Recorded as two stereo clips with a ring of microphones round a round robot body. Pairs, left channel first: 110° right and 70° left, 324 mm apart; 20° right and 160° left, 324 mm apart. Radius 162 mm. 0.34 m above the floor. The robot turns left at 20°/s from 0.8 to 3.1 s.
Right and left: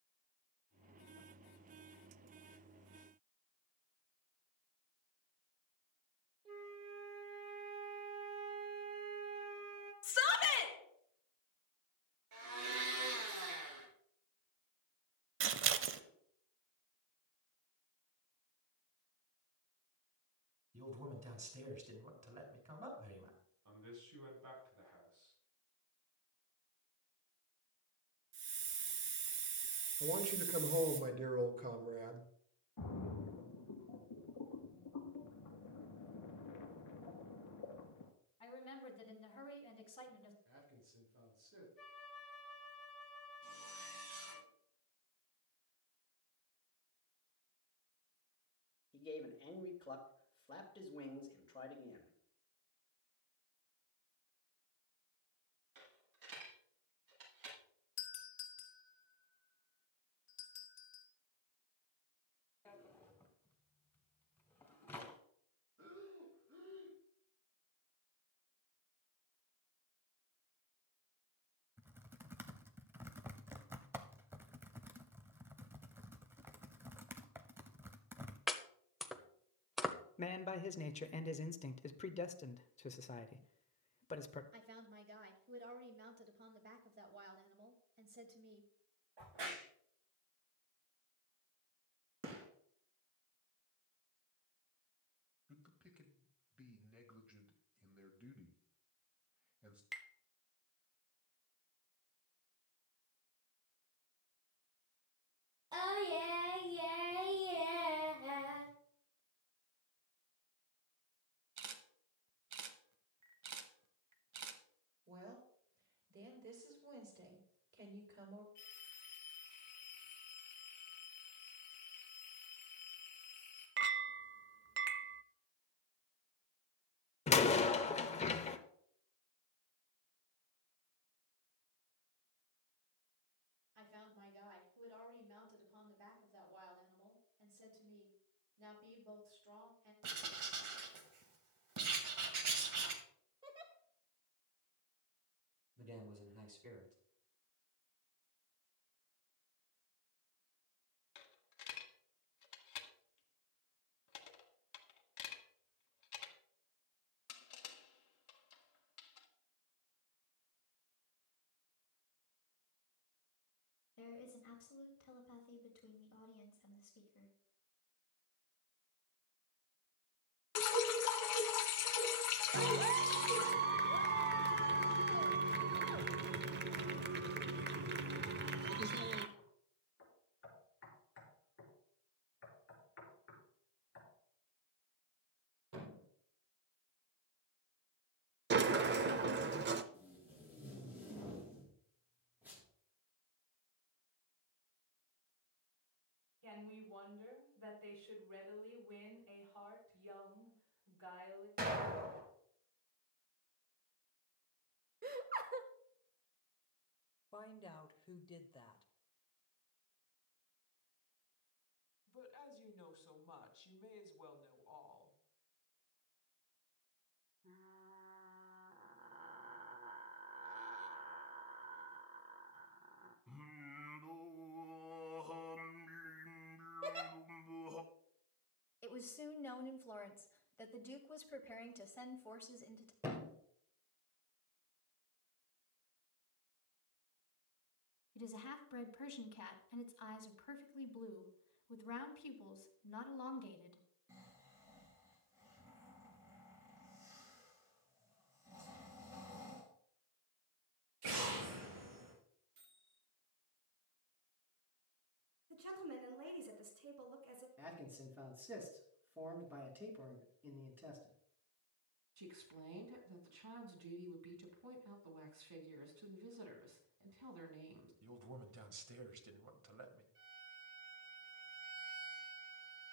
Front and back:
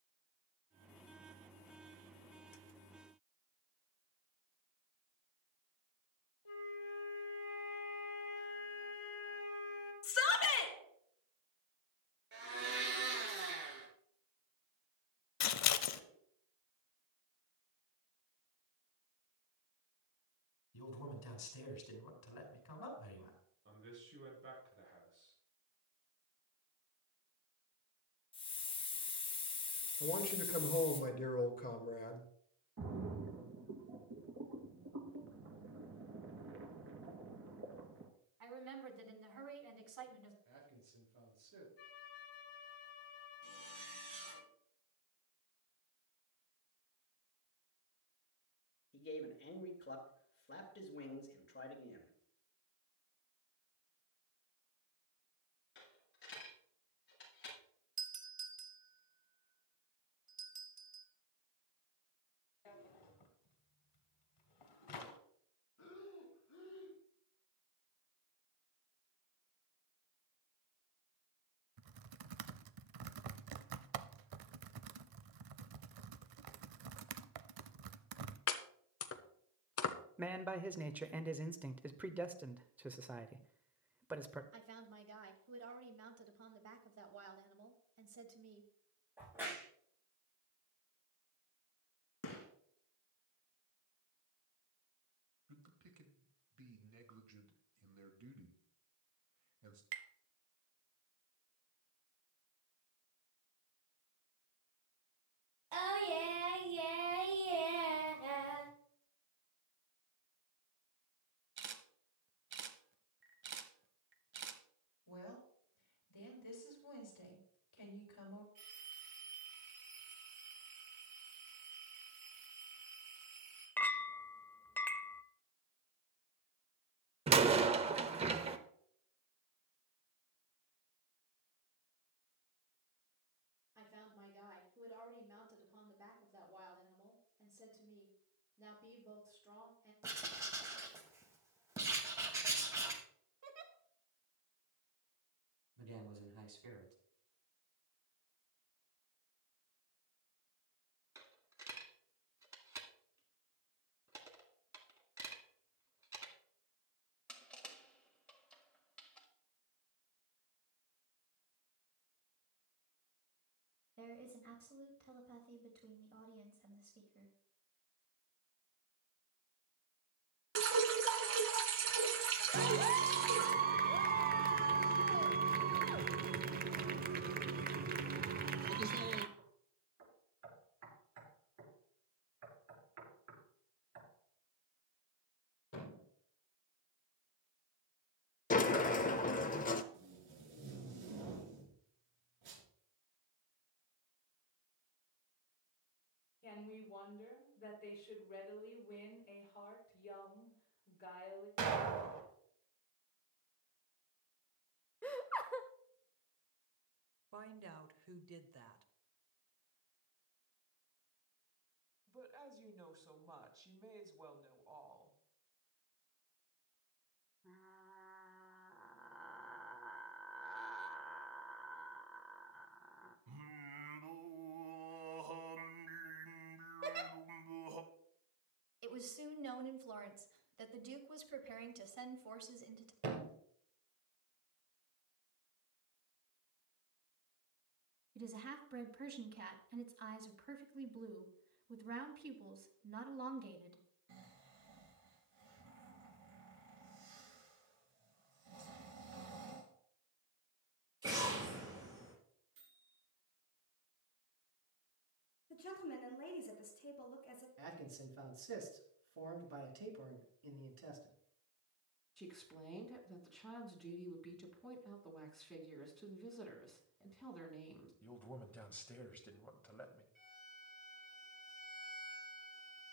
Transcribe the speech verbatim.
Stop it! The old woman downstairs didn't want to let me come up very well. Unless she went back to the house. I want you to come home, my dear old comrade. I remembered that in the hurry and excitement of Atkinson found soup. He gave an angry cluck, flapped his wings, and tried again. Man, by his nature and his instinct, is predestined to society. But his per- I found my guide, who had already mounted upon the back of that wild animal, and said to me, Should the picket be negligent in their duty? And oh yeah, yeah, yeah. Well, then this is Wednesday. Can you come over? I found my guide, who had already mounted upon the back of that wild animal, and said to me, now be both strong and... Madame was in high spirits. There is an absolute telepathy between the audience and the speaker. Can we wonder that they should readily win a heart young, guileless? Find out who did that. But as you know so much, you may as well know all. It was soon known in Florence that the Duke was preparing to send forces into t- It is a half-bred Persian cat, and its eyes are perfectly blue, with round pupils, not elongated. The gentlemen and ladies at this table look as if Atkinson found cysts formed by a tapeworm in the intestine. She explained that the child's duty would be to point out the wax figures to the visitors and tell their names. The old woman downstairs didn't want to let me.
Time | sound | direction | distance
6.5 | a flute | 5° right | 3 m
10.0 | a shout | 65° right | 1.3 m
12.3 | a blender | 100° left | 6 m
15.4 | scissors | 15° left | 0.7 m
20.7 | a man speaking | straight ahead | 5 m
23.6 | a man speaking | 100° left | 8.5 m
28.3 | a hiss | 50° left | 1.8 m
30.0 | a man speaking | 20° left | 1.7 m
32.8 | a splash | 150° right | 2 m
38.4 | a woman speaking | 175° left | 4 m
40.5 | a man speaking | 115° left | 6.5 m
41.8 | a flute | 25° right | 1.9 m
43.4 | a zipper | 110° left | 5.5 m
48.9 | a man speaking | 50° right | 1.7 m
55.8 | a dropped coin | 35° left | 7 m
58.0 | a doorbell | 140° right | 2.5 m
62.6 | a drawer | 30° right | 2 m
65.8 | breathing | 20° left | 4 m
71.8 | typing on a keyboard | 150° left | 0.7 m
78.5 | chopping | 20° right | 0.9 m
80.2 | a man speaking | 125° right | 0.8 m
84.5 | a woman speaking | 120° left | 2 m
89.2 | a crack | 75° left | 7 m
92.2 | a gunshot | 20° left | 4 m
95.5 | a man speaking | 155° left | 1.8 m
99.9 | tapping | 155° left | 1.0 m
105.7 | singing | 145° left | 4 m
111.6 | a camera shutter | 105° left | 1.3 m
115.1 | a woman speaking | 10° left | 6 m
118.5 | a phone ringing | 170° right | 4.5 m
123.8 | a clink | 60° left | 0.6 m
127.3 | a door slam | 155° right | 0.8 m
133.8 | a woman speaking | 75° left | 6.5 m
140.0 | writing | 80° left | 2 m
143.4 | a giggle | 140° left | 2 m
145.8 | a man speaking | 135° left | 8.5 m
151.2 | a dropped coin | 120° right | 1.5 m
157.3 | crushing | 110° right | 1.6 m
164.0 | a woman speaking | 150° right | 2.5 m
170.6 | dripping | 150° right | 1.3 m
172.5 | a clap | 110° left | 0.8 m
179.4 | knocking | 165° right | 5.5 m
185.7 | a thud | 30° left | 5 m
188.5 | a sliding door | 30° left | 0.7 m
189.9 | tape being pulled | 150° left | 4.5 m
196.4 | a woman speaking | 40° left | 8.5 m
201.6 | an explosion | 130° left | 1.9 m
205.0 | laughter | 60° left | 0.9 m
207.3 | a woman speaking | 175° left | 1.1 m
212.1 | a woman speaking | 125° right | 2.5 m
217.4 | frying | 65° left | 1.2 m
223.3 | singing | 155° left | 1.3 m
226.8 | a giggle | 130° left | 1.3 m
228.8 | a woman speaking | 165° left | 1.9 m
233.0 | a thud | 150° left | 3 m
238.2 | a woman speaking | 140° right | 2 m
244.1 | snoring | 150° left | 4 m
251.0 | an explosion | 80° left | 4.5 m
252.6 | a microwave | 105° left | 7 m
255.5 | a woman speaking | 40° left | 4 m
257.6 | a man speaking | 150° left | 4 m
262.2 | a woman speaking | 65° left | 3.5 m
268.0 | a man speaking | 60° left | 1.8 m
270.1 | a violin | 70° left | 7 m